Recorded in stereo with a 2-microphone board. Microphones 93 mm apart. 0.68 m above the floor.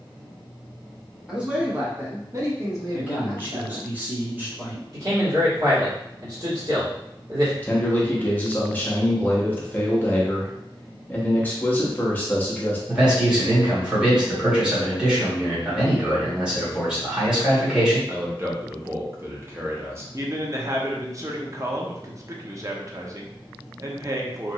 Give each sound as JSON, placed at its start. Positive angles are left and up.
{"t": 1.3, "sound": "a man speaking", "side_deg": -5, "distance_m": 1.1}
{"t": 2.9, "sound": "a man speaking", "side_deg": -20, "distance_m": 1.1}
{"t": 4.9, "sound": "a man speaking", "side_deg": -45, "distance_m": 1.9}
{"t": 7.6, "sound": "a man speaking", "side_deg": 20, "distance_m": 0.7}
{"t": 12.9, "sound": "a man speaking", "side_deg": -10, "distance_m": 1.8}
{"t": 18.1, "sound": "a man speaking", "side_deg": -30, "distance_m": 0.8}
{"t": 20.1, "sound": "a man speaking", "side_deg": -35, "distance_m": 0.6}